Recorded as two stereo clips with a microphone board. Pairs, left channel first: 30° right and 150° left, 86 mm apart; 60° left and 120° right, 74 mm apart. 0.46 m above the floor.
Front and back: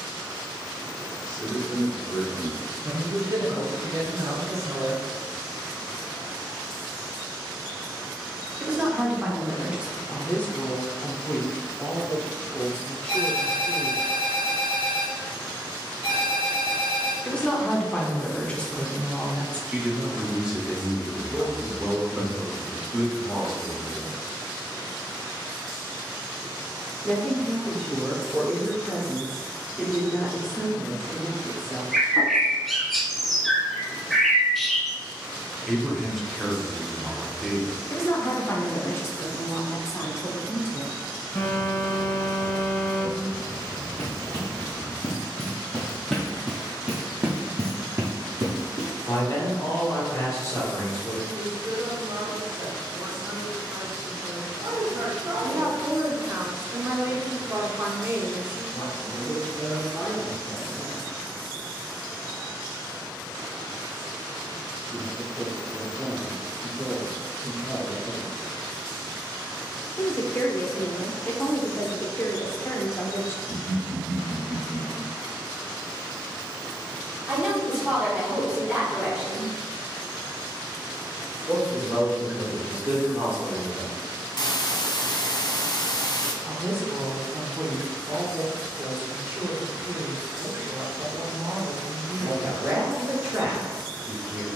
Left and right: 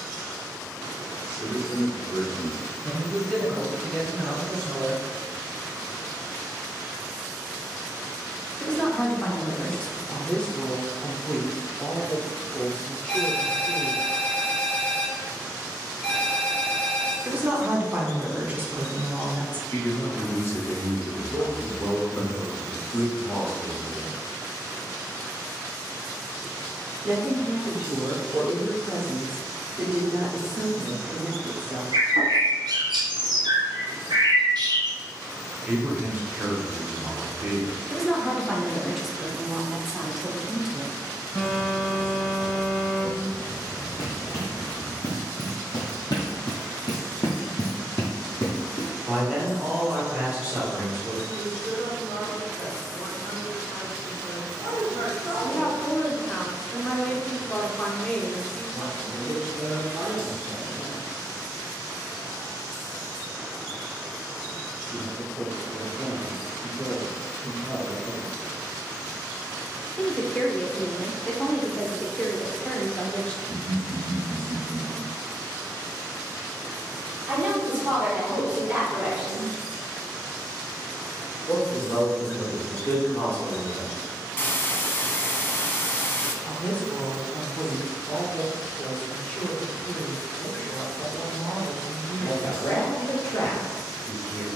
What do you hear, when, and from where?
1.2 s a man speaking: 30° left, 1.5 m
2.8 s a man speaking: 110° left, 2.0 m
8.6 s a woman speaking: 100° left, 0.8 m
10.1 s a woman speaking: 5° left, 0.7 m
13.1 s a ringtone: 160° left, 1.9 m
17.2 s a woman speaking: 90° right, 0.9 m
19.7 s a man speaking: 75° left, 1.2 m
21.3 s a man speaking: 75° left, 1.4 m
27.0 s a woman speaking: 125° right, 1.5 m
31.9 s a bird: 120° right, 0.8 m
35.7 s a man speaking: 115° right, 0.8 m
37.9 s a woman speaking: 40° right, 0.8 m
41.4 s a phone buzzing: 20° right, 1.6 m
44.0 s running footsteps: 10° left, 1.6 m; by 48.9 s 115° left, 1.6 m
49.1 s a man speaking: 65° right, 1.8 m
51.3 s a woman speaking: 170° right, 1.8 m
55.4 s a woman speaking: 115° left, 0.8 m
58.7 s a man speaking: 70° right, 1.2 m
64.9 s a man speaking: 85° left, 1.5 m
70.0 s a woman speaking: 5° right, 0.8 m
73.5 s laughter: 140° right, 1.3 m
77.3 s a woman speaking: 160° right, 1.1 m
81.5 s a man speaking: 105° left, 1.4 m
84.4 s a hiss: 5° left, 0.6 m
86.4 s a woman speaking: 110° left, 1.1 m
92.2 s a man speaking: 95° left, 1.1 m